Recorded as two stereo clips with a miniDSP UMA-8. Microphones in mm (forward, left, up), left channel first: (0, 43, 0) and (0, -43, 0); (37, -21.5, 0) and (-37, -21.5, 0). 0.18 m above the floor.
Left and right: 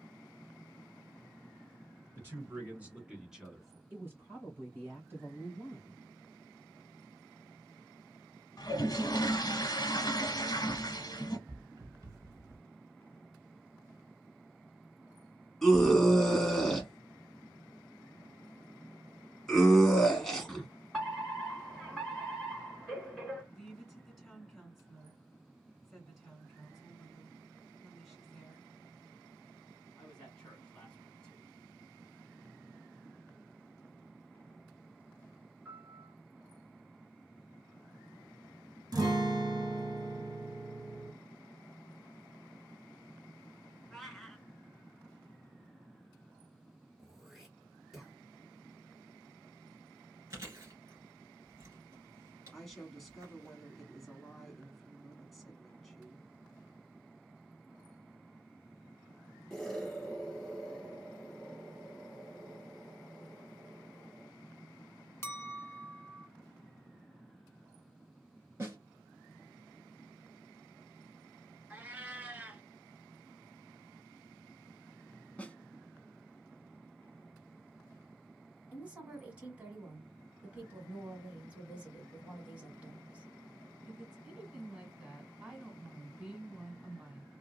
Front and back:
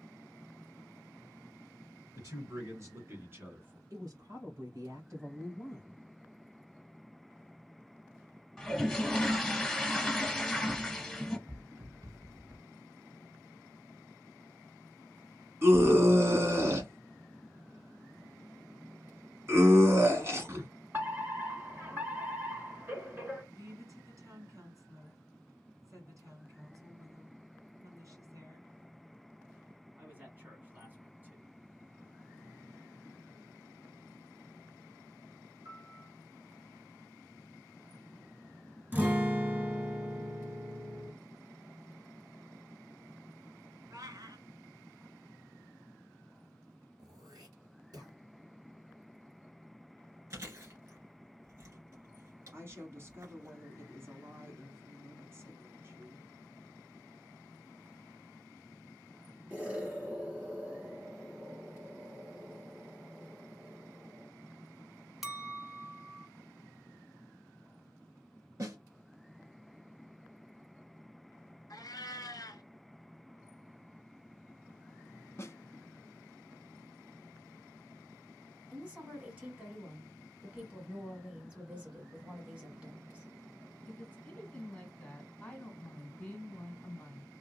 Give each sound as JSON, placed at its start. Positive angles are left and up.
{"t": 2.1, "sound": "a man speaking", "azimuth_deg": -150, "distance_m": 2.5}
{"t": 3.9, "sound": "a woman speaking", "azimuth_deg": -150, "distance_m": 2.0}
{"t": 8.6, "sound": "a toilet flushing", "azimuth_deg": 85, "distance_m": 1.4}
{"t": 11.5, "sound": "footsteps", "azimuth_deg": -135, "distance_m": 1.3}
{"t": 15.6, "sound": "a scream", "azimuth_deg": 170, "distance_m": 1.2}
{"t": 20.9, "sound": "a fire alarm", "azimuth_deg": 180, "distance_m": 2.0}
{"t": 23.5, "sound": "a woman speaking", "azimuth_deg": 180, "distance_m": 2.0}
{"t": 30.0, "sound": "a man speaking", "azimuth_deg": 160, "distance_m": 1.7}
{"t": 35.6, "sound": "a piano", "azimuth_deg": -160, "distance_m": 1.9}
{"t": 38.9, "sound": "a guitar", "azimuth_deg": -120, "distance_m": 1.3}
{"t": 43.9, "sound": "a cat meowing", "azimuth_deg": 175, "distance_m": 0.9}
{"t": 47.0, "sound": "throat clearing", "azimuth_deg": -175, "distance_m": 2.5}
{"t": 50.3, "sound": "chewing", "azimuth_deg": -140, "distance_m": 2.0}
{"t": 52.5, "sound": "a woman speaking", "azimuth_deg": 175, "distance_m": 1.4}
{"t": 59.5, "sound": "an explosion", "azimuth_deg": 165, "distance_m": 1.3}
{"t": 65.2, "sound": "a clink", "azimuth_deg": 90, "distance_m": 0.8}
{"t": 68.6, "sound": "a snare drum", "azimuth_deg": -150, "distance_m": 1.6}
{"t": 71.7, "sound": "a cat meowing", "azimuth_deg": -20, "distance_m": 0.7}
{"t": 75.4, "sound": "a snare drum", "azimuth_deg": 20, "distance_m": 0.6}
{"t": 78.7, "sound": "a woman speaking", "azimuth_deg": -140, "distance_m": 1.5}
{"t": 83.9, "sound": "a woman speaking", "azimuth_deg": -25, "distance_m": 1.5}